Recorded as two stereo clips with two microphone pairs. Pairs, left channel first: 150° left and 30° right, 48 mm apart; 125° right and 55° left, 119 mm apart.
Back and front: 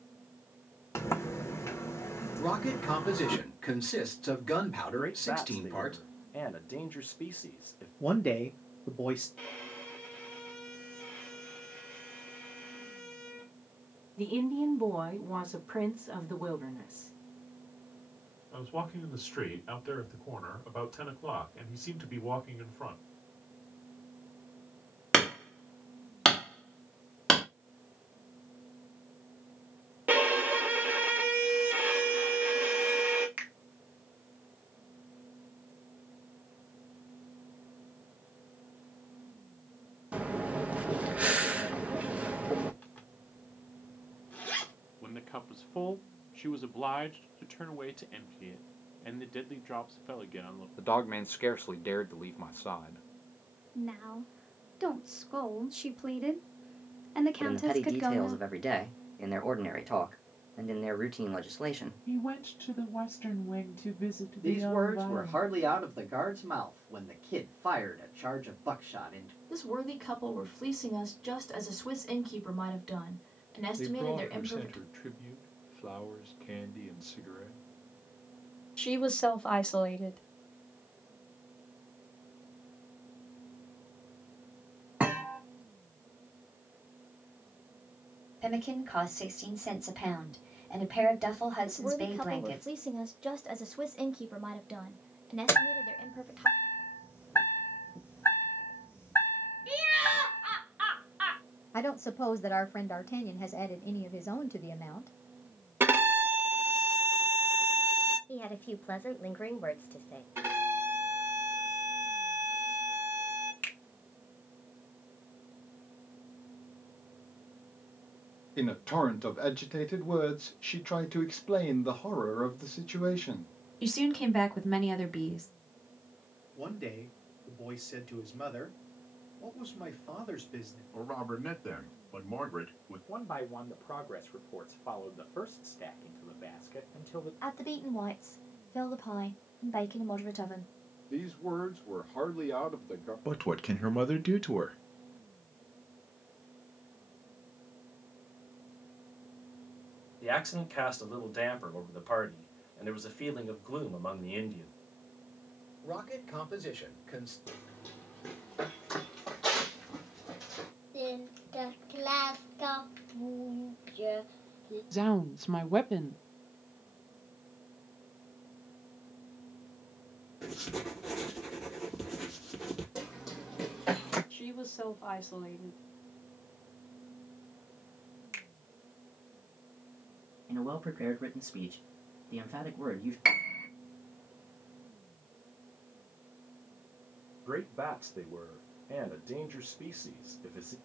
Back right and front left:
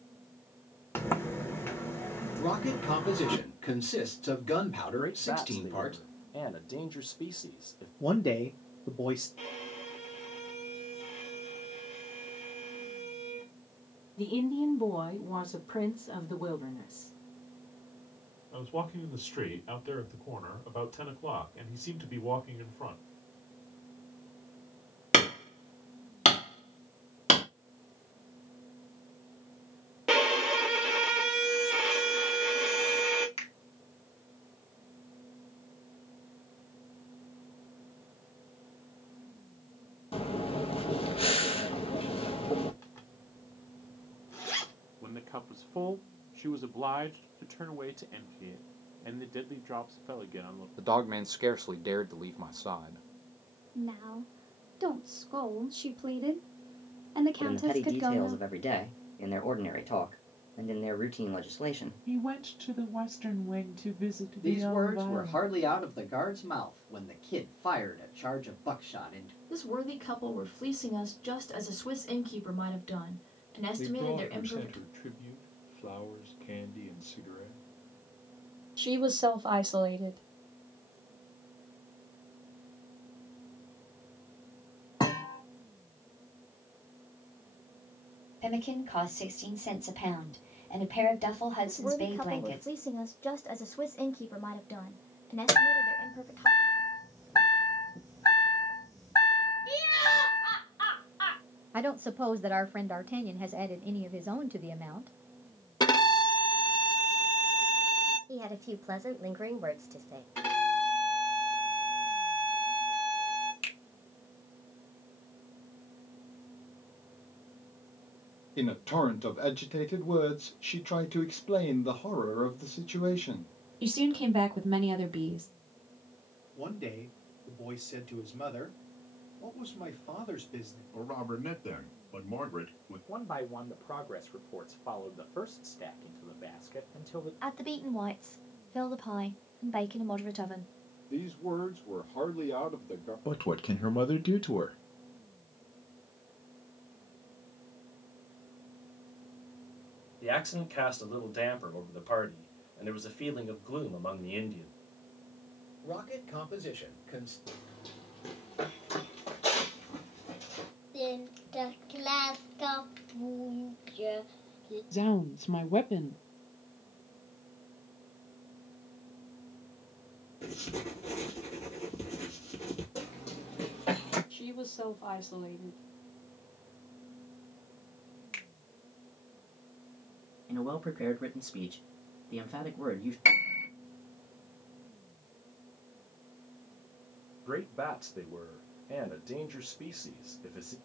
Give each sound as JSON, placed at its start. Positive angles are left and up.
{"t": 0.9, "sound": "a sliding door", "azimuth_deg": 165, "distance_m": 0.6}
{"t": 2.4, "sound": "a man speaking", "azimuth_deg": -140, "distance_m": 1.9}
{"t": 5.0, "sound": "a man speaking", "azimuth_deg": -165, "distance_m": 0.6}
{"t": 8.0, "sound": "a man speaking", "azimuth_deg": -155, "distance_m": 0.6}
{"t": 9.4, "sound": "a violin", "azimuth_deg": -140, "distance_m": 1.8}
{"t": 14.2, "sound": "a woman speaking", "azimuth_deg": -85, "distance_m": 1.5}
{"t": 18.5, "sound": "a man speaking", "azimuth_deg": -115, "distance_m": 2.5}
{"t": 25.1, "sound": "hammering", "azimuth_deg": -135, "distance_m": 1.9}
{"t": 30.1, "sound": "a violin", "azimuth_deg": -25, "distance_m": 1.0}
{"t": 33.4, "sound": "a finger snap", "azimuth_deg": -90, "distance_m": 1.3}
{"t": 40.1, "sound": "breathing", "azimuth_deg": -90, "distance_m": 0.5}
{"t": 42.8, "sound": "a zipper", "azimuth_deg": -175, "distance_m": 1.0}
{"t": 45.0, "sound": "a man speaking", "azimuth_deg": 85, "distance_m": 0.6}
{"t": 50.8, "sound": "a man speaking", "azimuth_deg": 110, "distance_m": 0.5}
{"t": 53.8, "sound": "a woman speaking", "azimuth_deg": 35, "distance_m": 0.7}
{"t": 57.4, "sound": "a man speaking", "azimuth_deg": -115, "distance_m": 0.9}
{"t": 62.1, "sound": "a woman speaking", "azimuth_deg": 145, "distance_m": 0.9}
{"t": 64.4, "sound": "a man speaking", "azimuth_deg": -80, "distance_m": 1.7}
{"t": 69.5, "sound": "a woman speaking", "azimuth_deg": -120, "distance_m": 2.5}
{"t": 73.8, "sound": "a man speaking", "azimuth_deg": -125, "distance_m": 1.1}
{"t": 78.8, "sound": "a woman speaking", "azimuth_deg": 85, "distance_m": 0.8}
{"t": 85.0, "sound": "a thud", "azimuth_deg": -85, "distance_m": 1.4}
{"t": 88.4, "sound": "a woman speaking", "azimuth_deg": -110, "distance_m": 2.5}
{"t": 91.7, "sound": "a woman speaking", "azimuth_deg": -80, "distance_m": 0.8}
{"t": 95.5, "sound": "a chime", "azimuth_deg": 175, "distance_m": 1.1}
{"t": 99.7, "sound": "laughter", "azimuth_deg": -80, "distance_m": 1.1}
{"t": 101.7, "sound": "a woman speaking", "azimuth_deg": 130, "distance_m": 0.6}
{"t": 105.8, "sound": "a violin", "azimuth_deg": -70, "distance_m": 0.6}
{"t": 108.3, "sound": "a woman speaking", "azimuth_deg": 110, "distance_m": 0.7}
{"t": 110.3, "sound": "a violin", "azimuth_deg": -55, "distance_m": 1.8}
{"t": 113.6, "sound": "a finger snap", "azimuth_deg": -160, "distance_m": 1.1}
{"t": 118.6, "sound": "a man speaking", "azimuth_deg": -140, "distance_m": 1.2}
{"t": 123.8, "sound": "a woman speaking", "azimuth_deg": 70, "distance_m": 1.0}
{"t": 126.5, "sound": "a man speaking", "azimuth_deg": -120, "distance_m": 2.0}
{"t": 130.9, "sound": "a man speaking", "azimuth_deg": -125, "distance_m": 2.0}
{"t": 133.1, "sound": "a man speaking", "azimuth_deg": 175, "distance_m": 0.7}
{"t": 137.4, "sound": "a woman speaking", "azimuth_deg": 155, "distance_m": 0.9}
{"t": 141.1, "sound": "a man speaking", "azimuth_deg": -110, "distance_m": 1.7}
{"t": 143.2, "sound": "a man speaking", "azimuth_deg": -120, "distance_m": 0.6}
{"t": 150.2, "sound": "a man speaking", "azimuth_deg": -130, "distance_m": 1.9}
{"t": 155.8, "sound": "a man speaking", "azimuth_deg": -110, "distance_m": 2.0}
{"t": 157.5, "sound": "running footsteps", "azimuth_deg": -170, "distance_m": 1.7}
{"t": 160.9, "sound": "singing", "azimuth_deg": -35, "distance_m": 1.0}
{"t": 164.9, "sound": "a woman speaking", "azimuth_deg": -115, "distance_m": 0.5}
{"t": 170.4, "sound": "writing", "azimuth_deg": -115, "distance_m": 1.7}
{"t": 172.9, "sound": "running footsteps", "azimuth_deg": -105, "distance_m": 2.5}
{"t": 174.3, "sound": "a woman speaking", "azimuth_deg": -160, "distance_m": 1.1}
{"t": 178.3, "sound": "a finger snap", "azimuth_deg": -45, "distance_m": 1.0}
{"t": 180.5, "sound": "a man speaking", "azimuth_deg": -40, "distance_m": 1.4}
{"t": 183.2, "sound": "a piano", "azimuth_deg": -105, "distance_m": 1.9}
{"t": 187.5, "sound": "a man speaking", "azimuth_deg": -25, "distance_m": 1.0}